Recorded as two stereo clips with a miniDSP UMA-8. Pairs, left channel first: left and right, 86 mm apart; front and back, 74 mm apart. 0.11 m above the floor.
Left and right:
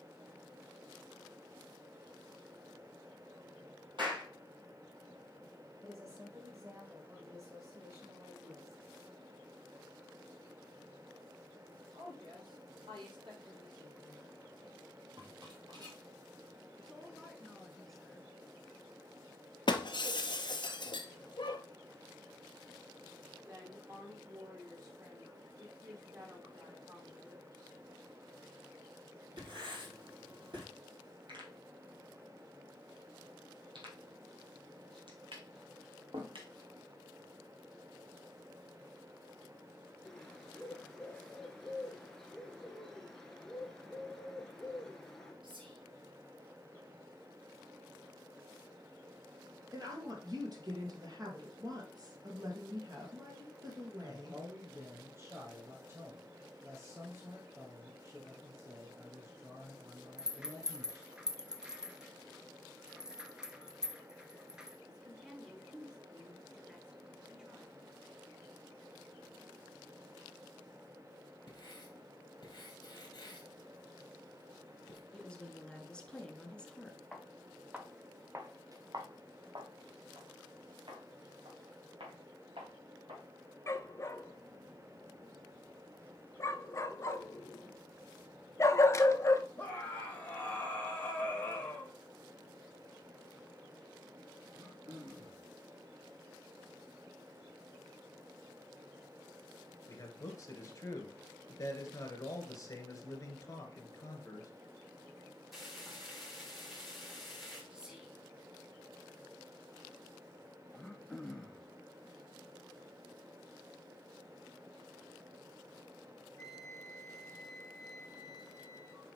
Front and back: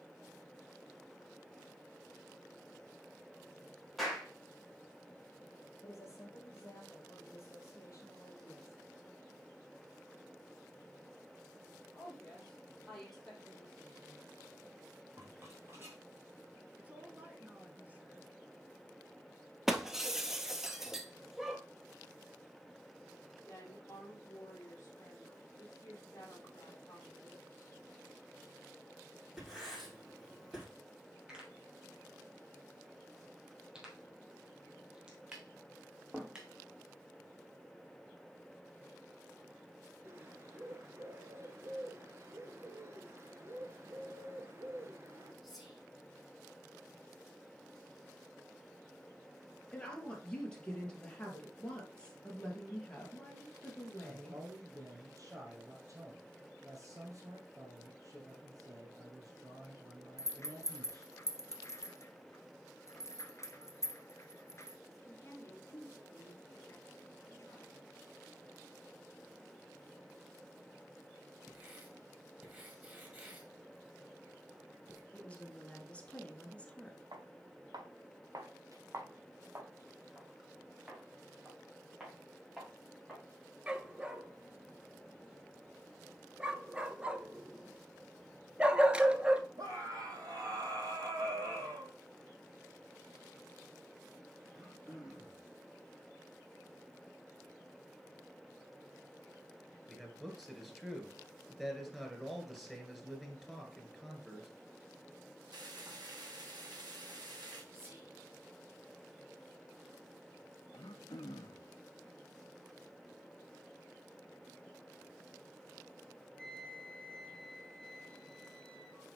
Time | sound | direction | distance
4.0 | a clap | 90° right | 3.5 m
5.8 | a woman speaking | 40° right | 3.5 m
11.9 | a woman speaking | 85° right | 5 m
15.2 | a rattle | 120° right | 3 m
16.8 | a woman speaking | 175° left | 1.1 m
19.7 | breaking glass | 95° left | 0.8 m
23.5 | a woman speaking | 45° right | 3 m
29.4 | writing | 90° right | 5 m
31.3 | a pop | 100° right | 2.5 m
35.3 | tapping | 100° right | 1.8 m
40.0 | a bird | 170° left | 1.1 m
45.4 | whispering | 90° right | 5.5 m
49.7 | a woman speaking | 70° right | 2.5 m
54.0 | a man speaking | 145° right | 2.5 m
60.2 | a rattle | 15° right | 0.9 m
64.9 | a woman speaking | 15° right | 1.8 m
71.5 | writing | 115° left | 3 m
75.1 | a woman speaking | 30° left | 1.1 m
77.1 | footsteps | 175° left | 1.7 m
83.7 | a dog barking | 115° left | 0.6 m
89.6 | a scream | 160° left | 3.5 m
94.5 | throat clearing | 105° right | 4.5 m
99.9 | a man speaking | 95° left | 2 m
105.5 | frying | straight behind | 3.5 m
107.7 | whispering | 160° right | 1.3 m
110.7 | throat clearing | straight ahead | 0.7 m
116.4 | a flute | 80° left | 1.7 m